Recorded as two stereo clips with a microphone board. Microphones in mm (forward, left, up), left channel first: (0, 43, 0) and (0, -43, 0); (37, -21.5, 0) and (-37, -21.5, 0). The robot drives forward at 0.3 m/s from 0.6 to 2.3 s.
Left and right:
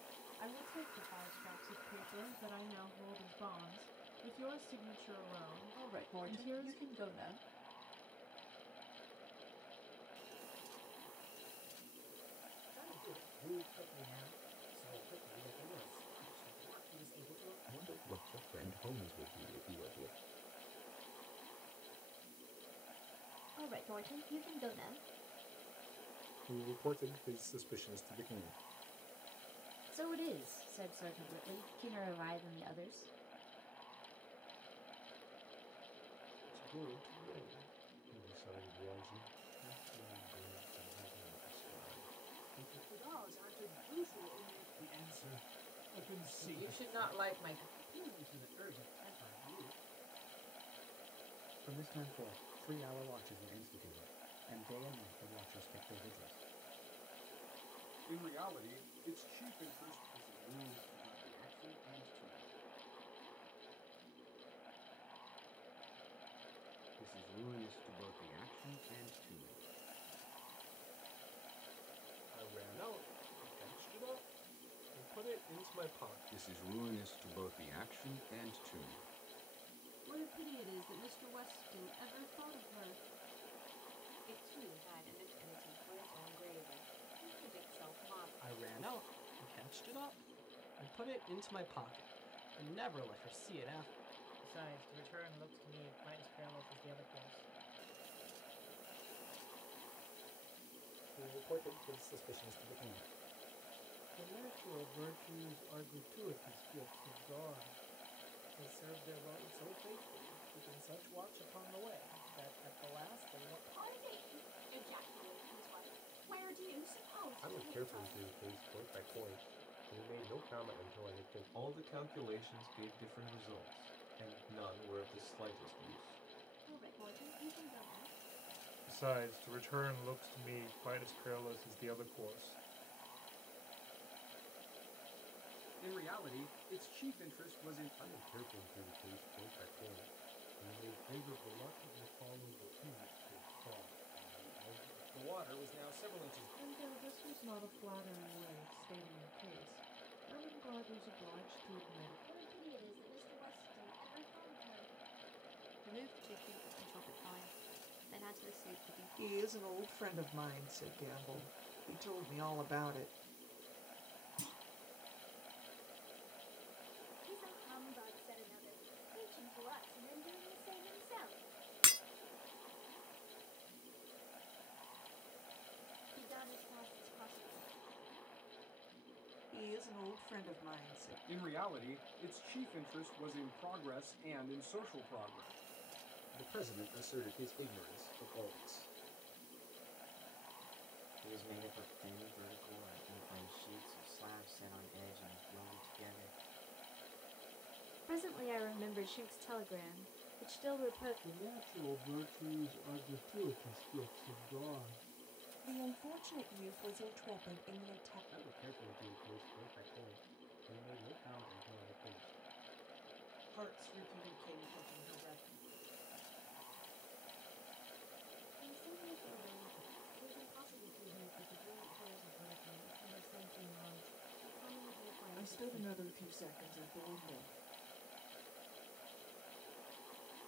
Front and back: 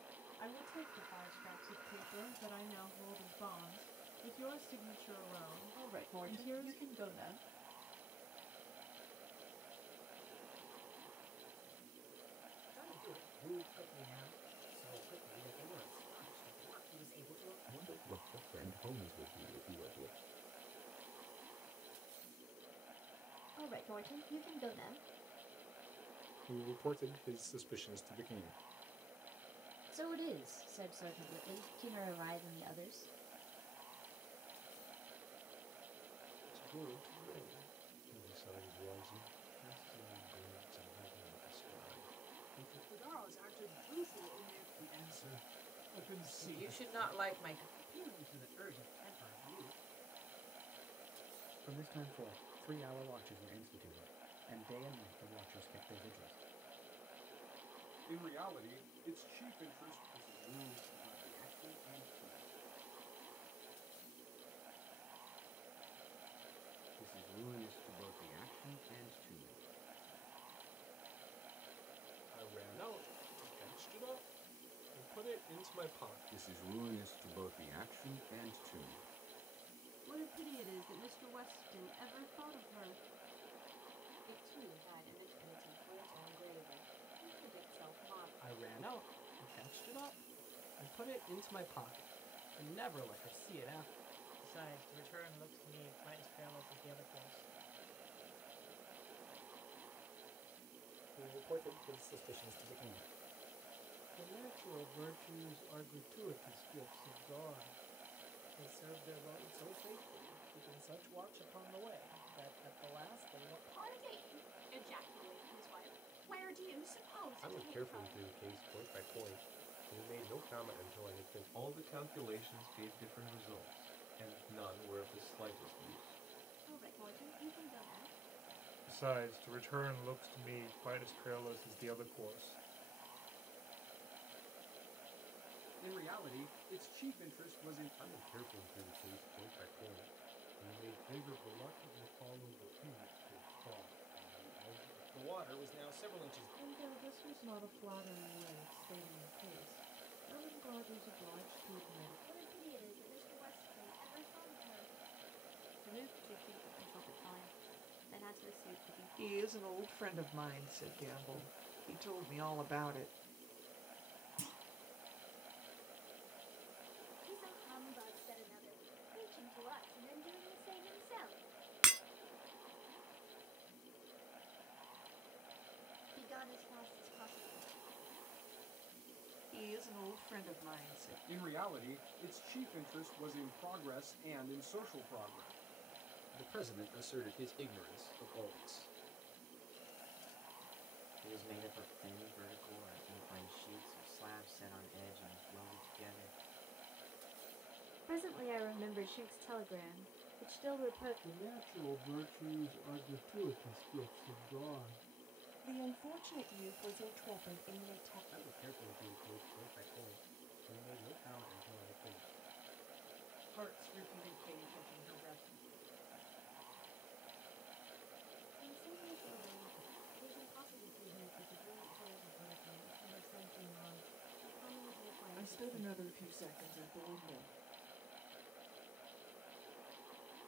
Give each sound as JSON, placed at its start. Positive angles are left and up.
{"t": 0.4, "sound": "a woman speaking", "azimuth_deg": -40, "distance_m": 1.8}
{"t": 5.8, "sound": "a woman speaking", "azimuth_deg": -135, "distance_m": 2.0}
{"t": 12.7, "sound": "a man speaking", "azimuth_deg": -110, "distance_m": 4.0}
{"t": 17.7, "sound": "a man speaking", "azimuth_deg": 170, "distance_m": 1.9}
{"t": 23.6, "sound": "a woman speaking", "azimuth_deg": -45, "distance_m": 0.9}
{"t": 26.5, "sound": "a man speaking", "azimuth_deg": -90, "distance_m": 0.9}
{"t": 29.9, "sound": "a woman speaking", "azimuth_deg": -150, "distance_m": 2.0}
{"t": 36.5, "sound": "a man speaking", "azimuth_deg": -80, "distance_m": 1.2}
{"t": 42.9, "sound": "a woman speaking", "azimuth_deg": -100, "distance_m": 2.0}
{"t": 44.8, "sound": "a man speaking", "azimuth_deg": -150, "distance_m": 3.0}
{"t": 46.4, "sound": "a woman speaking", "azimuth_deg": -90, "distance_m": 2.0}
{"t": 47.8, "sound": "a man speaking", "azimuth_deg": -85, "distance_m": 2.5}
{"t": 51.6, "sound": "a man speaking", "azimuth_deg": -125, "distance_m": 1.2}
{"t": 58.1, "sound": "a man speaking", "azimuth_deg": -130, "distance_m": 1.9}
{"t": 60.1, "sound": "a man speaking", "azimuth_deg": -125, "distance_m": 3.0}
{"t": 67.0, "sound": "a man speaking", "azimuth_deg": 35, "distance_m": 0.9}
{"t": 72.3, "sound": "a man speaking", "azimuth_deg": -95, "distance_m": 1.1}
{"t": 76.3, "sound": "a man speaking", "azimuth_deg": 175, "distance_m": 1.1}
{"t": 80.1, "sound": "a woman speaking", "azimuth_deg": -115, "distance_m": 4.0}
{"t": 84.3, "sound": "a woman speaking", "azimuth_deg": -175, "distance_m": 2.0}
{"t": 88.4, "sound": "a man speaking", "azimuth_deg": 10, "distance_m": 0.8}
{"t": 94.4, "sound": "a man speaking", "azimuth_deg": -65, "distance_m": 0.8}
{"t": 101.2, "sound": "a man speaking", "azimuth_deg": 145, "distance_m": 1.3}
{"t": 104.2, "sound": "a man speaking", "azimuth_deg": -75, "distance_m": 1.0}
{"t": 108.6, "sound": "a man speaking", "azimuth_deg": -135, "distance_m": 1.4}
{"t": 113.7, "sound": "a woman speaking", "azimuth_deg": -85, "distance_m": 2.5}
{"t": 117.4, "sound": "a man speaking", "azimuth_deg": -85, "distance_m": 1.0}
{"t": 121.5, "sound": "a man speaking", "azimuth_deg": -115, "distance_m": 2.5}
{"t": 126.7, "sound": "a woman speaking", "azimuth_deg": -110, "distance_m": 3.0}
{"t": 128.9, "sound": "a man speaking", "azimuth_deg": -135, "distance_m": 1.1}
{"t": 135.8, "sound": "a man speaking", "azimuth_deg": 170, "distance_m": 2.5}
{"t": 138.0, "sound": "a man speaking", "azimuth_deg": 85, "distance_m": 1.1}
{"t": 141.1, "sound": "a man speaking", "azimuth_deg": -95, "distance_m": 2.0}
{"t": 145.1, "sound": "a man speaking", "azimuth_deg": -75, "distance_m": 1.5}
{"t": 146.6, "sound": "a woman speaking", "azimuth_deg": -160, "distance_m": 1.3}
{"t": 152.2, "sound": "a woman speaking", "azimuth_deg": -115, "distance_m": 2.0}
{"t": 155.8, "sound": "a woman speaking", "azimuth_deg": -10, "distance_m": 0.8}
{"t": 159.2, "sound": "a woman speaking", "azimuth_deg": -115, "distance_m": 1.2}
{"t": 164.4, "sound": "a clunk", "azimuth_deg": -120, "distance_m": 2.5}
{"t": 167.3, "sound": "a woman speaking", "azimuth_deg": -130, "distance_m": 1.5}
{"t": 171.8, "sound": "breaking glass", "azimuth_deg": -100, "distance_m": 1.0}
{"t": 176.2, "sound": "a woman speaking", "azimuth_deg": -100, "distance_m": 2.5}
{"t": 179.5, "sound": "a woman speaking", "azimuth_deg": 100, "distance_m": 1.4}
{"t": 181.3, "sound": "a man speaking", "azimuth_deg": -150, "distance_m": 2.0}
{"t": 186.3, "sound": "a man speaking", "azimuth_deg": 90, "distance_m": 1.3}
{"t": 191.2, "sound": "a man speaking", "azimuth_deg": -105, "distance_m": 2.5}
{"t": 198.1, "sound": "a woman speaking", "azimuth_deg": 175, "distance_m": 1.1}
{"t": 201.2, "sound": "a man speaking", "azimuth_deg": -55, "distance_m": 2.5}
{"t": 205.6, "sound": "a woman speaking", "azimuth_deg": -55, "distance_m": 1.1}
{"t": 208.3, "sound": "a man speaking", "azimuth_deg": -60, "distance_m": 2.5}
{"t": 213.5, "sound": "a woman speaking", "azimuth_deg": -110, "distance_m": 1.8}
{"t": 218.6, "sound": "a woman speaking", "azimuth_deg": -60, "distance_m": 2.0}
{"t": 225.4, "sound": "a woman speaking", "azimuth_deg": 135, "distance_m": 1.2}